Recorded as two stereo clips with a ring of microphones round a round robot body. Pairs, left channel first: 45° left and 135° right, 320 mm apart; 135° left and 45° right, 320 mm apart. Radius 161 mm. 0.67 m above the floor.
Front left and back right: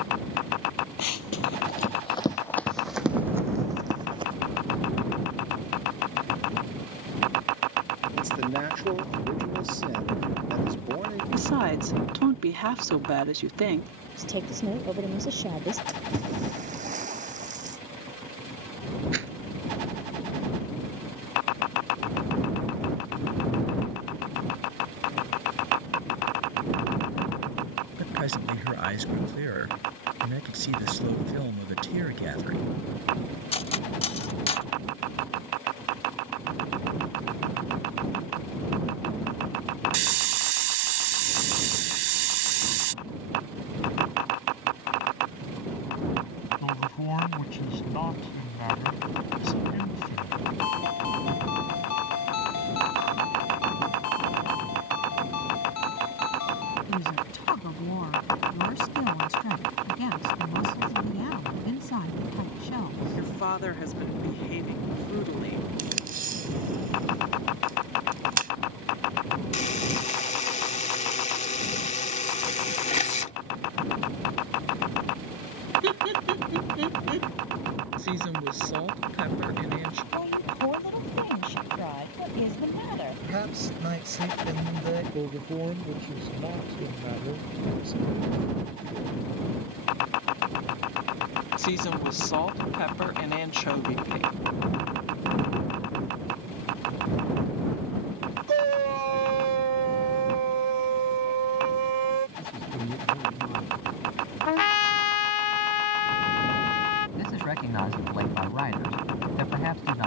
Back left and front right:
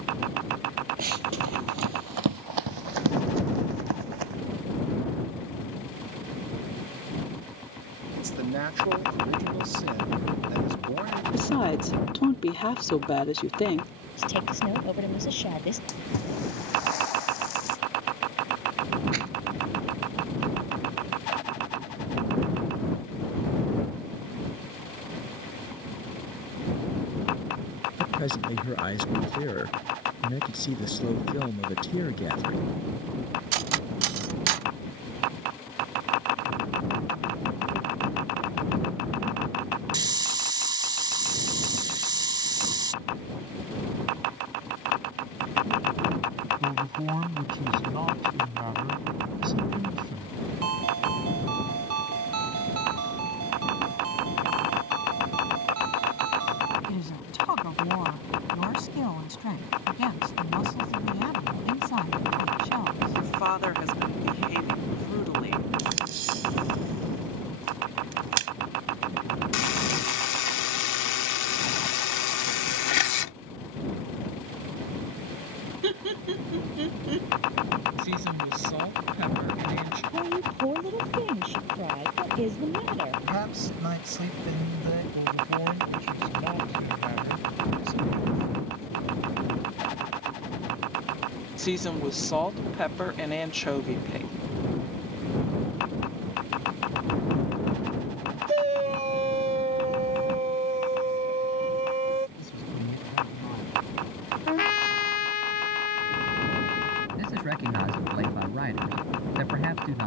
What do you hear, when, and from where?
1.0 s running footsteps: 15° left; by 4.4 s 60° right
8.2 s a man speaking: 70° right
11.3 s a woman speaking: 155° right
14.2 s a woman speaking: 145° left
15.9 s a splash: 155° left
19.1 s a rattle: 80° right
28.0 s a man speaking: 150° right
33.5 s cutlery clinking: 30° right
39.9 s a hiss: 125° right
46.6 s a man speaking: 30° left
50.6 s a ringtone: straight ahead
56.9 s a woman speaking: 95° left
63.2 s a woman speaking: 100° left
65.8 s tape being pulled: 70° right
69.5 s a buzzer: 110° left
75.8 s laughter: 85° right
78.0 s a woman speaking: 80° right
80.1 s a woman speaking: 25° left
83.2 s a man speaking: 75° right
85.1 s a man speaking: 60° right
91.6 s a woman speaking: 45° left
98.5 s a shout: 115° right
102.4 s a man speaking: 120° left
104.5 s a trumpet: 70° left
107.2 s a man speaking: 15° left